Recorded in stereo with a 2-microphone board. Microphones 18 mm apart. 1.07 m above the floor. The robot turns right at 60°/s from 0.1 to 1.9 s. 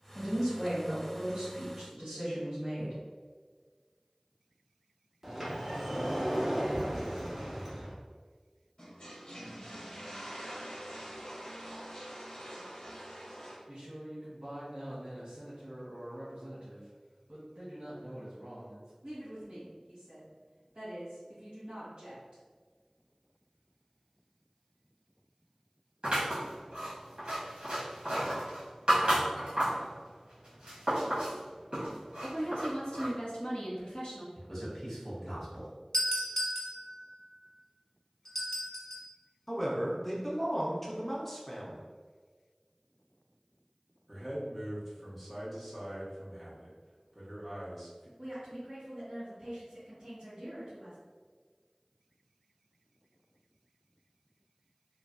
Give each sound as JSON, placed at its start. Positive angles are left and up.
{"t": 0.1, "sound": "a woman speaking", "azimuth_deg": -175, "distance_m": 1.1}
{"t": 5.2, "sound": "a sliding door", "side_deg": -20, "distance_m": 0.7}
{"t": 8.8, "sound": "a toilet flushing", "side_deg": 50, "distance_m": 0.8}
{"t": 13.7, "sound": "a man speaking", "side_deg": -75, "distance_m": 1.0}
{"t": 19.0, "sound": "a woman speaking", "side_deg": -55, "distance_m": 1.7}
{"t": 26.0, "sound": "scissors", "side_deg": -60, "distance_m": 1.4}
{"t": 32.2, "sound": "a woman speaking", "side_deg": 75, "distance_m": 0.9}
{"t": 34.4, "sound": "a man speaking", "side_deg": 15, "distance_m": 1.4}
{"t": 35.9, "sound": "a doorbell", "side_deg": 35, "distance_m": 1.0}
{"t": 39.5, "sound": "a man speaking", "side_deg": 15, "distance_m": 0.5}
{"t": 44.1, "sound": "a man speaking", "side_deg": 0, "distance_m": 0.9}
{"t": 48.2, "sound": "a woman speaking", "side_deg": -55, "distance_m": 1.5}